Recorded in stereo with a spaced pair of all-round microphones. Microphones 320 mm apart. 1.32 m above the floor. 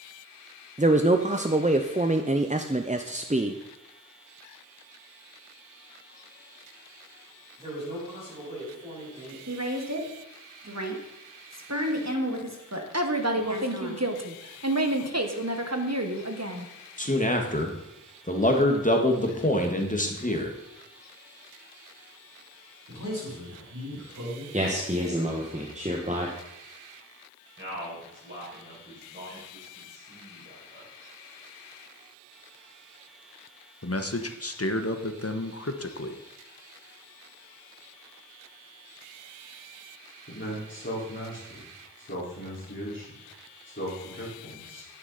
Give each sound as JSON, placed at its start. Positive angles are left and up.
{"t": 0.8, "sound": "a man speaking", "side_deg": -25, "distance_m": 0.5}
{"t": 7.6, "sound": "a man speaking", "side_deg": -20, "distance_m": 7.0}
{"t": 9.5, "sound": "a woman speaking", "side_deg": -55, "distance_m": 1.7}
{"t": 12.9, "sound": "a woman speaking", "side_deg": -55, "distance_m": 1.1}
{"t": 17.0, "sound": "a man speaking", "side_deg": 25, "distance_m": 1.5}
{"t": 22.9, "sound": "a man speaking", "side_deg": -70, "distance_m": 6.0}
{"t": 24.5, "sound": "a man speaking", "side_deg": -20, "distance_m": 1.2}
{"t": 27.6, "sound": "a man speaking", "side_deg": -35, "distance_m": 5.5}
{"t": 33.8, "sound": "a man speaking", "side_deg": 45, "distance_m": 0.9}
{"t": 40.3, "sound": "a man speaking", "side_deg": 35, "distance_m": 4.0}